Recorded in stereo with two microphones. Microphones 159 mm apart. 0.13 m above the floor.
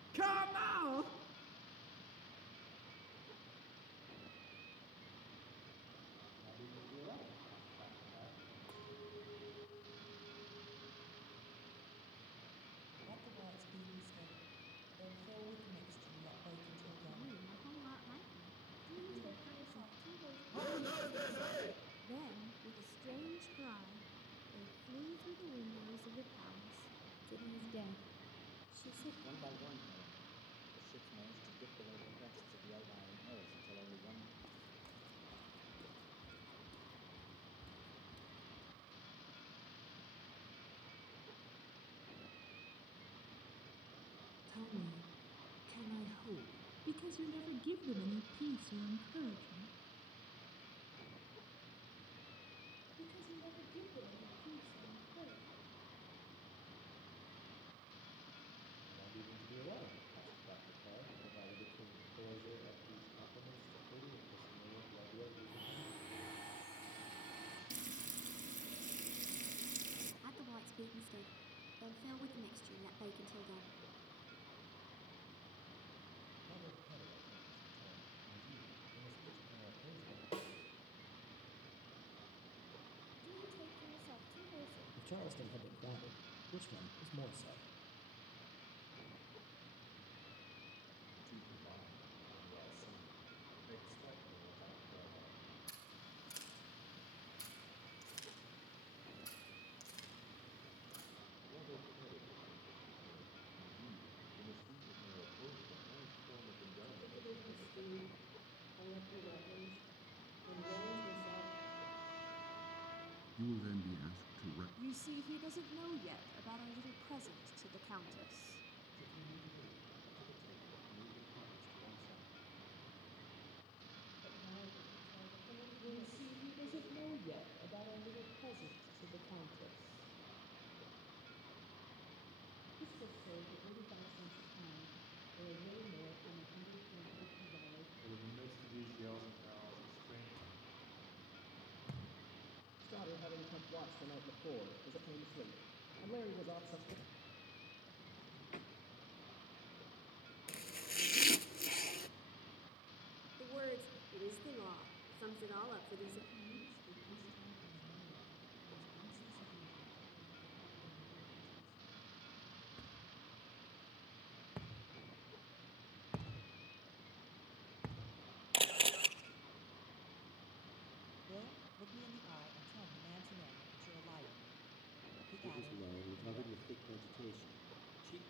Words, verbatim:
Come on! Let the whites be restored. Then fill with the mixture and let bake until done. Mm, I don't like Do you take ice off two days? Oh no, there's eight! Then, with a strange cry, they flew through the windows of the palace. City is dead. She said one by one, the ships managed to dip below the crests of the Elvire hills until only one... Tell me, can I hope? Because you never give them any peace or encouragement. Because you never give them any peace or encouragement. Not even to be alone, asked Doctor Carr, provided between the closure of these compliments to Katie and Christina Lovia. Add the whites beaten instead, then fill with the mixture and let bake until done. If Charleston had been crowded, which one was more so? Two combined, and well seen. They expect me without trouble. Rather credit, indeed, the mystique is now approached the highest form of endowment. It is the steam, hung up your weapons, and raise yourself. You will then be asked to rec- You see, he doesn't know yet about our little present to the Countess. You see, he doesn't know yet about our little present to the Countess. This will serve at eighty-five cents a pound, or a little more than one hundred fifty dollars. But in the midst of these yells and howls and screams, Started having kept watch the night before as it came to sleep, and Larry was off such a... The words, "it is the law," sums it all up for these opinions. Bill, look me in the eye and tell me man to man that you're a liar. He it was low and covered with thick vegetation, cheek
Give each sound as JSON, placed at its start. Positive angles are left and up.
{"t": 0.1, "sound": "a shout", "side_deg": -20, "distance_m": 1.5}
{"t": 6.4, "sound": "a man speaking", "side_deg": -20, "distance_m": 9.0}
{"t": 8.7, "sound": "a clink", "side_deg": 25, "distance_m": 3.5}
{"t": 13.1, "sound": "a woman speaking", "side_deg": -40, "distance_m": 4.5}
{"t": 17.1, "sound": "a woman speaking", "side_deg": 0, "distance_m": 2.0}
{"t": 18.9, "sound": "a woman speaking", "side_deg": -20, "distance_m": 9.0}
{"t": 20.5, "sound": "a shout", "side_deg": 25, "distance_m": 2.0}
{"t": 22.0, "sound": "a woman speaking", "side_deg": -20, "distance_m": 1.4}
{"t": 27.3, "sound": "a woman speaking", "side_deg": 55, "distance_m": 4.0}
{"t": 29.2, "sound": "a man speaking", "side_deg": -5, "distance_m": 5.5}
{"t": 34.4, "sound": "footsteps", "side_deg": -40, "distance_m": 1.7}
{"t": 44.5, "sound": "a woman speaking", "side_deg": -30, "distance_m": 1.7}
{"t": 46.9, "sound": "a woman speaking", "side_deg": -30, "distance_m": 1.6}
{"t": 53.0, "sound": "a woman speaking", "side_deg": 55, "distance_m": 8.5}
{"t": 58.9, "sound": "a man speaking", "side_deg": 55, "distance_m": 4.5}
{"t": 65.5, "sound": "a blender", "side_deg": 30, "distance_m": 10.0}
{"t": 67.7, "sound": "frying", "side_deg": -55, "distance_m": 0.7}
{"t": 70.2, "sound": "a woman speaking", "side_deg": -30, "distance_m": 1.4}
{"t": 76.5, "sound": "a man speaking", "side_deg": -40, "distance_m": 4.5}
{"t": 80.3, "sound": "a snare drum", "side_deg": 35, "distance_m": 5.0}
{"t": 83.2, "sound": "a woman speaking", "side_deg": -15, "distance_m": 4.0}
{"t": 85.0, "sound": "a man speaking", "side_deg": 55, "distance_m": 4.5}
{"t": 91.2, "sound": "a man speaking", "side_deg": 80, "distance_m": 7.0}
{"t": 95.7, "sound": "scissors", "side_deg": 20, "distance_m": 9.5}
{"t": 101.5, "sound": "a man speaking", "side_deg": 0, "distance_m": 7.0}
{"t": 106.8, "sound": "a woman speaking", "side_deg": 55, "distance_m": 9.0}
{"t": 110.4, "sound": "a trumpet", "side_deg": 70, "distance_m": 4.5}
{"t": 113.4, "sound": "a man speaking", "side_deg": -25, "distance_m": 1.9}
{"t": 114.8, "sound": "a woman speaking", "side_deg": -20, "distance_m": 1.1}
{"t": 119.0, "sound": "a man speaking", "side_deg": 75, "distance_m": 7.0}
{"t": 124.2, "sound": "a woman speaking", "side_deg": 50, "distance_m": 7.0}
{"t": 125.9, "sound": "a woman speaking", "side_deg": 40, "distance_m": 4.0}
{"t": 132.8, "sound": "a woman speaking", "side_deg": 60, "distance_m": 6.5}
{"t": 138.0, "sound": "a man speaking", "side_deg": -20, "distance_m": 6.5}
{"t": 140.4, "sound": "a thud", "side_deg": 80, "distance_m": 6.5}
{"t": 142.8, "sound": "a man speaking", "side_deg": 65, "distance_m": 3.5}
{"t": 146.9, "sound": "a drawer", "side_deg": 55, "distance_m": 1.0}
{"t": 150.5, "sound": "chopping", "side_deg": 65, "distance_m": 0.6}
{"t": 153.4, "sound": "a woman speaking", "side_deg": -30, "distance_m": 2.0}
{"t": 156.3, "sound": "a woman speaking", "side_deg": 45, "distance_m": 8.5}
{"t": 162.8, "sound": "a thud", "side_deg": -5, "distance_m": 4.0}
{"t": 168.5, "sound": "a camera shutter", "side_deg": -35, "distance_m": 1.2}
{"t": 171.3, "sound": "a man speaking", "side_deg": 5, "distance_m": 4.5}
{"t": 175.4, "sound": "a man speaking", "side_deg": 40, "distance_m": 2.5}